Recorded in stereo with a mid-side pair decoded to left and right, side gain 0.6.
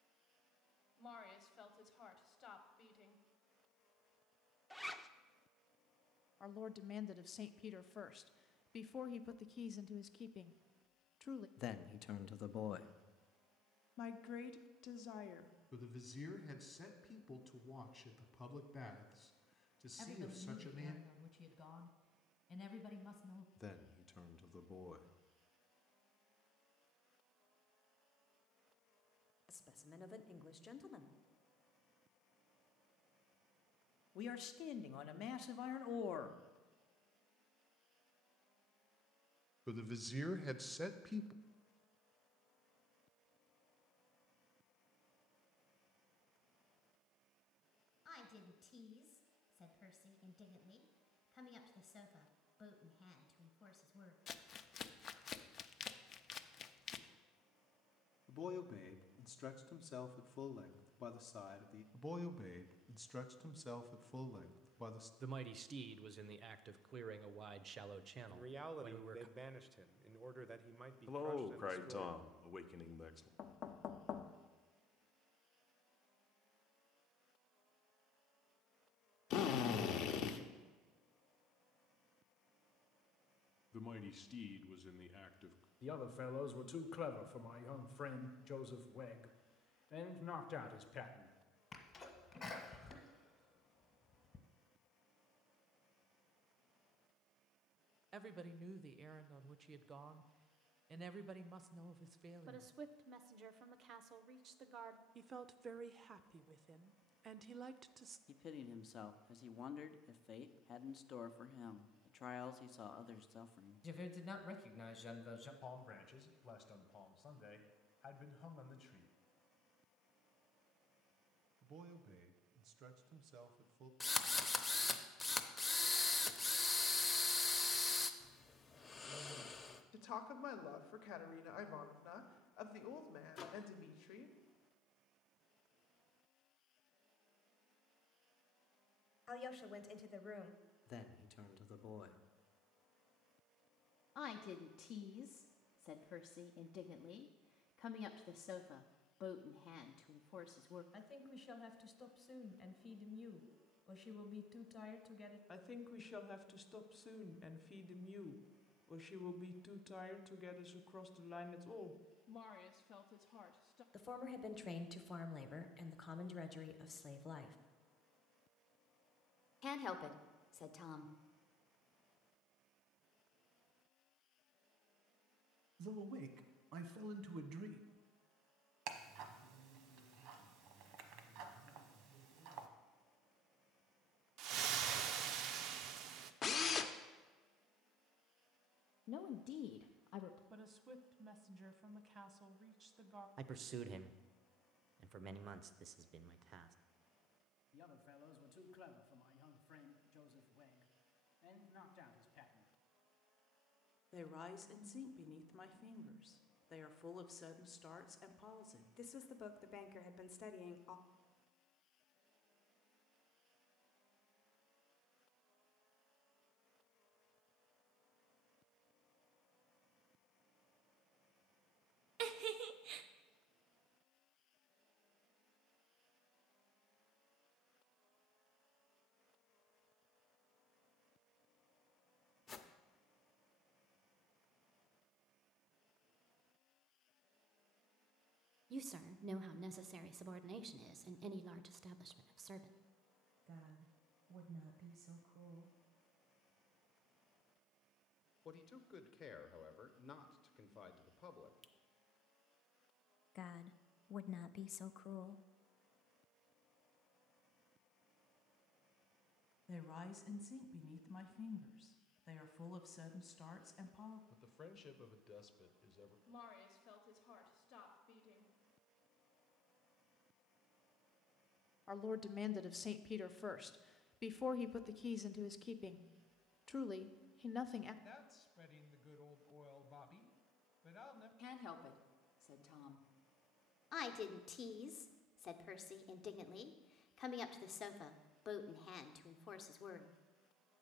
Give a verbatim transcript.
Marius felt his heart stop beating. Our Lord demanded of Saint Peter first, before he put the keys into his keeping. Truly. Then he turned to the boy. My great desire. For the vizier had set people to watch at the public baths to see everybody if such a man on which he had gone, and everybody must know. Then he turned to the boy. A specimen of an English gentleman. We are standing on a massive iron oar. For the vizier had set people. I didn't tease, said Percy indignantly, coming up to the sofa, boat in hand, to enforce his word. The boy obeyed and stretched himself at full length by the side of the. The boy obeyed and stretched himself at full length by the. The mighty steed was in the act of clearing a wide, shallow channel. In reality, we were... they banished him in order that he might be. Hello, cried Tom, awakening Maxwell. The mighty steed was in the act of... The other fellows were too clever for my young friend, Joseph Wegg, and knocked out his patent. Everybody knew the errand on which he had gone, and everybody must know of his failure. But a swift messenger from the castle reached the guard. He felt very happy with him, and he liked to... He pitied himself as he wondered if fate had in store for him trials he saw others suffering. Javert did not recognize Jean Valjean. Palm branches, blessed on Palm Sunday, had been hung on the tree. The boy obeyed and stretched himself at full... To talk of my love for Katerina Ivanovna, of the old man and Dmitri. Alyosha went into the room. Then he turned to the boy. I didn't tease, said Percy indignantly, coming up to the sofa, boat in hand, to enforce his work. I think we shall have to stop soon and feed the mule, or she will be too tired to get it. I think we shall have to stop soon and feed the mule, or she will be too tired to get us across the line at all. Marius felt his heart stop. The former had been trained to farm labor and the common drudgery of slave life. Can't help it, said Tom. Though awake, I fell into a dream. No, indeed. I would... But a swift messenger from the castle reached the guard. I pursued him, and for many months this has been my task. The other fellows were too clever for my young friend, Joseph Wegg, and knocked out his patent. They rise and sink beneath my fingers. They are full of sudden starts and pausing. This was the book the banker had been studying all... You, sir, know how necessary subordination is in any large establishment of servant. God would not be so cruel. What he took good care, however, not to confide to the public. God would not be so cruel. They rise and sink beneath my fingers. They are full of sudden starts and pauses. But the friendship of a despot is ever... Marius felt his heart stop beating. Our Lord demanded of Saint Peter first, before he put the keys into his keeping. Truly, he nothing... A- That's spreading the good old oil, Bobby. But I'll never... Can't help it, said Tom. I didn't tease, said Percy indignantly, coming up to the sofa, boat in hand, to enforce his word.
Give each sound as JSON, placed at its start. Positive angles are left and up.
{"t": 1.0, "sound": "a woman speaking", "azimuth_deg": 40, "distance_m": 1.1}
{"t": 4.7, "sound": "a zipper", "azimuth_deg": 0, "distance_m": 0.5}
{"t": 6.4, "sound": "a woman speaking", "azimuth_deg": 40, "distance_m": 0.5}
{"t": 11.6, "sound": "a man speaking", "azimuth_deg": 55, "distance_m": 0.5}
{"t": 14.0, "sound": "a woman speaking", "azimuth_deg": 65, "distance_m": 0.8}
{"t": 15.7, "sound": "a man speaking", "azimuth_deg": 20, "distance_m": 1.1}
{"t": 20.0, "sound": "a woman speaking", "azimuth_deg": 30, "distance_m": 1.3}
{"t": 23.6, "sound": "a man speaking", "azimuth_deg": 20, "distance_m": 0.6}
{"t": 29.5, "sound": "a woman speaking", "azimuth_deg": 25, "distance_m": 0.9}
{"t": 34.1, "sound": "a man speaking", "azimuth_deg": 65, "distance_m": 0.8}
{"t": 39.7, "sound": "a man speaking", "azimuth_deg": -5, "distance_m": 0.7}
{"t": 48.0, "sound": "a woman speaking", "azimuth_deg": 30, "distance_m": 1.2}
{"t": 54.3, "sound": "crumpling", "azimuth_deg": 45, "distance_m": 0.5}
{"t": 58.3, "sound": "a man speaking", "azimuth_deg": 50, "distance_m": 0.8}
{"t": 61.9, "sound": "a man speaking", "azimuth_deg": 5, "distance_m": 0.8}
{"t": 65.2, "sound": "a man speaking", "azimuth_deg": -40, "distance_m": 0.6}
{"t": 68.3, "sound": "a man speaking", "azimuth_deg": -20, "distance_m": 0.6}
{"t": 71.1, "sound": "a man speaking", "azimuth_deg": 30, "distance_m": 0.7}
{"t": 73.4, "sound": "knocking", "azimuth_deg": 45, "distance_m": 0.7}
{"t": 79.3, "sound": "a drill", "azimuth_deg": 65, "distance_m": 0.8}
{"t": 83.7, "sound": "a man speaking", "azimuth_deg": 35, "distance_m": 0.6}
{"t": 85.8, "sound": "a man speaking", "azimuth_deg": 45, "distance_m": 1.0}
{"t": 91.7, "sound": "a sneeze", "azimuth_deg": 30, "distance_m": 1.2}
{"t": 98.1, "sound": "a woman speaking", "azimuth_deg": -35, "distance_m": 0.7}
{"t": 102.5, "sound": "a woman speaking", "azimuth_deg": -55, "distance_m": 0.7}
{"t": 105.2, "sound": "a woman speaking", "azimuth_deg": -35, "distance_m": 0.5}
{"t": 108.3, "sound": "a man speaking", "azimuth_deg": 45, "distance_m": 0.6}
{"t": 113.8, "sound": "a man speaking", "azimuth_deg": 30, "distance_m": 1.2}
{"t": 115.6, "sound": "a man speaking", "azimuth_deg": 40, "distance_m": 1.2}
{"t": 121.6, "sound": "a man speaking", "azimuth_deg": -60, "distance_m": 0.8}
{"t": 124.0, "sound": "a drill", "azimuth_deg": 15, "distance_m": 0.7}
{"t": 128.2, "sound": "snoring", "azimuth_deg": 25, "distance_m": 0.8}
{"t": 129.9, "sound": "a woman speaking", "azimuth_deg": 70, "distance_m": 1.0}
{"t": 133.4, "sound": "a microwave", "azimuth_deg": 45, "distance_m": 0.8}
{"t": 139.3, "sound": "a woman speaking", "azimuth_deg": 35, "distance_m": 1.1}
{"t": 140.9, "sound": "a man speaking", "azimuth_deg": 55, "distance_m": 0.9}
{"t": 144.2, "sound": "a woman speaking", "azimuth_deg": 55, "distance_m": 0.7}
{"t": 150.9, "sound": "a woman speaking", "azimuth_deg": 30, "distance_m": 1.2}
{"t": 155.5, "sound": "a woman speaking", "azimuth_deg": 20, "distance_m": 1.0}
{"t": 162.3, "sound": "a woman speaking", "azimuth_deg": 50, "distance_m": 0.6}
{"t": 163.9, "sound": "a woman speaking", "azimuth_deg": 30, "distance_m": 1.1}
{"t": 169.6, "sound": "a woman speaking", "azimuth_deg": 45, "distance_m": 1.0}
{"t": 175.8, "sound": "a man speaking", "azimuth_deg": -65, "distance_m": 1.0}
{"t": 178.9, "sound": "ticking", "azimuth_deg": -70, "distance_m": 1.0}
{"t": 184.4, "sound": "a splash", "azimuth_deg": -65, "distance_m": 0.5}
{"t": 186.4, "sound": "a drill", "azimuth_deg": 35, "distance_m": 0.8}
{"t": 189.1, "sound": "a woman speaking", "azimuth_deg": 65, "distance_m": 0.5}
{"t": 190.5, "sound": "a woman speaking", "azimuth_deg": -35, "distance_m": 0.7}
{"t": 193.4, "sound": "a man speaking", "azimuth_deg": -50, "distance_m": 0.6}
{"t": 197.7, "sound": "a man speaking", "azimuth_deg": 70, "distance_m": 1.1}
{"t": 204.1, "sound": "a woman speaking", "azimuth_deg": 35, "distance_m": 0.9}
{"t": 209.0, "sound": "a woman speaking", "azimuth_deg": 55, "distance_m": 0.9}
{"t": 222.2, "sound": "a giggle", "azimuth_deg": -65, "distance_m": 0.5}
{"t": 232.5, "sound": "a whoosh", "azimuth_deg": 30, "distance_m": 0.8}
{"t": 238.7, "sound": "a woman speaking", "azimuth_deg": -40, "distance_m": 0.6}
{"t": 243.5, "sound": "a woman speaking", "azimuth_deg": -60, "distance_m": 0.8}
{"t": 248.4, "sound": "a man speaking", "azimuth_deg": 40, "distance_m": 1.0}
{"t": 251.6, "sound": "a finger snap", "azimuth_deg": -5, "distance_m": 0.7}
{"t": 253.3, "sound": "a woman speaking", "azimuth_deg": 50, "distance_m": 0.5}
{"t": 259.7, "sound": "a woman speaking", "azimuth_deg": 35, "distance_m": 1.3}
{"t": 264.3, "sound": "a man speaking", "azimuth_deg": 35, "distance_m": 1.0}
{"t": 266.3, "sound": "a woman speaking", "azimuth_deg": 65, "distance_m": 1.0}
{"t": 271.9, "sound": "a woman speaking", "azimuth_deg": 25, "distance_m": 0.7}
{"t": 278.0, "sound": "a woman speaking", "azimuth_deg": 35, "distance_m": 1.2}
{"t": 281.4, "sound": "a woman speaking", "azimuth_deg": 65, "distance_m": 0.8}
{"t": 283.9, "sound": "a woman speaking", "azimuth_deg": 45, "distance_m": 0.9}